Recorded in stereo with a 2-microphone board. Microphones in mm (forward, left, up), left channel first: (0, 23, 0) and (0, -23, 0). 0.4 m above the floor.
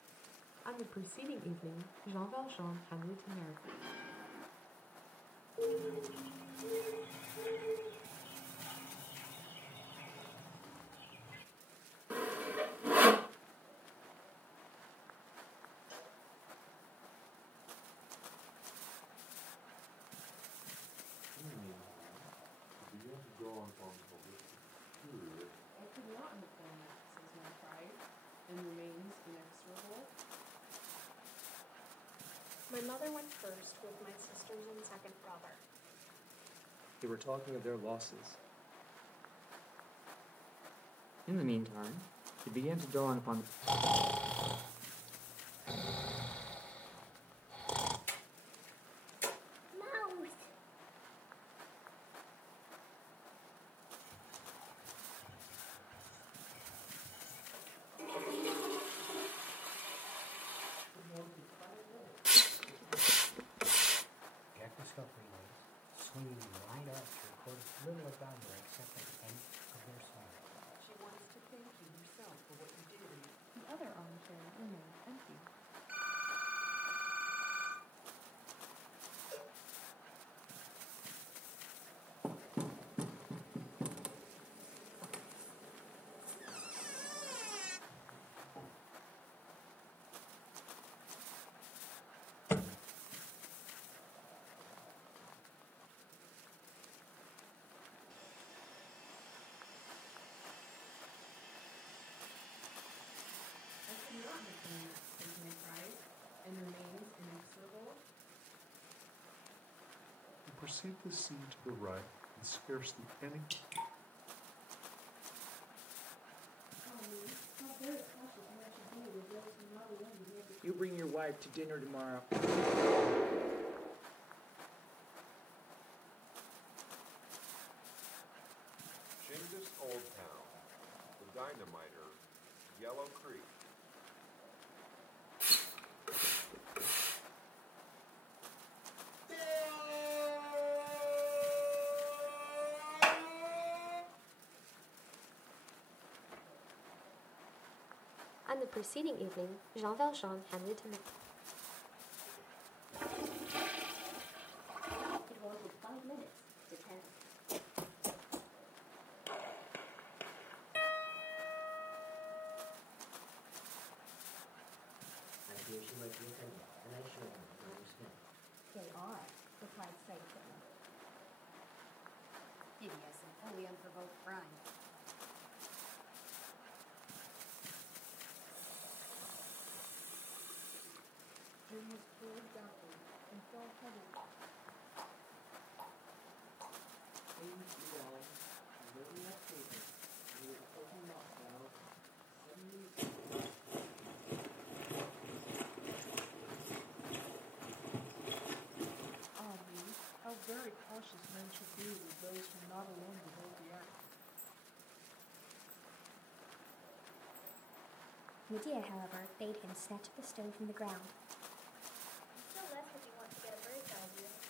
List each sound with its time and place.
0.7 s a woman speaking: 35° left (ahead or behind), 1.5 m
3.6 s a bell: 30° right (ahead or behind), 1.9 m
5.6 s a bird: 45° left (ahead or behind), 1.8 m
12.1 s sawing: 35° right (ahead or behind), 0.8 m
15.9 s a cowbell: 30° right (ahead or behind), 6.5 m
21.4 s a man speaking: 20° left (ahead or behind), 9 m
25.8 s a woman speaking: 5° left (ahead or behind), 8 m
32.7 s a woman speaking: 35° left (ahead or behind), 2 m
37.0 s a man speaking: 30° right (ahead or behind), 1.1 m
41.3 s a man speaking: 25° right (ahead or behind), 0.8 m
43.6 s snoring: 20° left (ahead or behind), 1.4 m
48.1 s breathing: 35° left (ahead or behind), 4 m
49.7 s a child speaking: 40° right (ahead or behind), 1.0 m
54.0 s whispering: 35° left (ahead or behind), 2.5 m
57.5 s a toilet flushing: 35° right (ahead or behind), 6 m
60.9 s a woman speaking: 45° left (ahead or behind), 6 m
62.2 s a splash: 15° right (ahead or behind), 0.7 m
64.5 s a man speaking: 40° left (ahead or behind), 2 m
70.8 s a woman speaking: 30° left (ahead or behind), 2.5 m
73.5 s a woman speaking: 20° right (ahead or behind), 1.6 m
75.9 s a phone ringing: 25° right (ahead or behind), 5 m
79.3 s a cowbell: 10° left (ahead or behind), 10 m
82.2 s knocking: 20° right (ahead or behind), 0.8 m
87.9 s a drawer: 35° left (ahead or behind), 5.5 m
92.5 s a thud: 60° left (ahead or behind), 0.7 m
98.1 s sawing: 10° left (ahead or behind), 5 m
103.9 s a woman speaking: 35° right (ahead or behind), 5.5 m
110.5 s a man speaking: 35° right (ahead or behind), 1.4 m
113.5 s dripping: 5° right (ahead or behind), 3 m
116.8 s a woman speaking: 50° left (ahead or behind), 6.5 m
120.6 s a woman speaking: 20° right (ahead or behind), 0.9 m
122.3 s an explosion: 15° left (ahead or behind), 4.5 m
129.2 s a man speaking: 45° right (ahead or behind), 1.7 m
135.4 s a splash: 40° right (ahead or behind), 3 m
139.3 s a shout: centre (ahead or behind), 7.5 m
143.0 s a clap: 10° right (ahead or behind), 2.5 m
146.3 s a cupboard door: 5° right (ahead or behind), 9.5 m
148.5 s a woman speaking: 5° left (ahead or behind), 0.9 m
151.1 s a toilet flushing: 30° right (ahead or behind), 0.8 m
155.3 s a woman speaking: 15° left (ahead or behind), 9.5 m
157.5 s running footsteps: 10° right (ahead or behind), 0.6 m; by 158.5 s 65° right (ahead or behind), 0.9 m
159.3 s a gunshot: 50° left (ahead or behind), 1.0 m
160.8 s a piano: 35° left (ahead or behind), 1.8 m
165.5 s a man speaking: 30° right (ahead or behind), 5.5 m
168.7 s a woman speaking: centre (ahead or behind), 2 m
172.4 s a woman speaking: 10° right (ahead or behind), 2.5 m
178.3 s a running tap: 60° right (ahead or behind), 1.1 m
181.7 s a woman speaking: centre (ahead or behind), 1.9 m
184.2 s a running tap: 40° left (ahead or behind), 6.5 m
187.4 s a man speaking: 10° right (ahead or behind), 7.5 m
193.0 s a rattle: 35° left (ahead or behind), 2.5 m
199.4 s a woman speaking: 10° left (ahead or behind), 1.9 m
204.0 s keys jangling: 30° right (ahead or behind), 4.5 m
208.5 s a woman speaking: 10° left (ahead or behind), 1.9 m
212.3 s a woman speaking: 40° left (ahead or behind), 2.5 m